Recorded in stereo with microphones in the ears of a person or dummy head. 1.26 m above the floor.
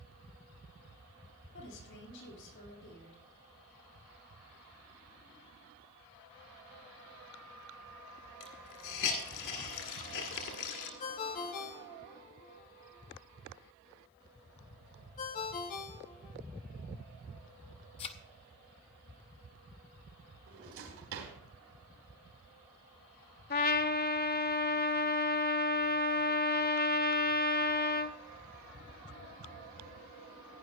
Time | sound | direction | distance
1.5 | a woman speaking | 65° left (ahead or behind) | 8 m
8.4 | a hiss | 60° left (ahead or behind) | 1.9 m
11.0 | a ringtone | 45° left (ahead or behind) | 1.4 m
18.0 | a thud | 30° left (ahead or behind) | 1.0 m
20.5 | a drawer | 75° right (ahead or behind) | 3.5 m
23.5 | a trumpet | 45° left (ahead or behind) | 0.7 m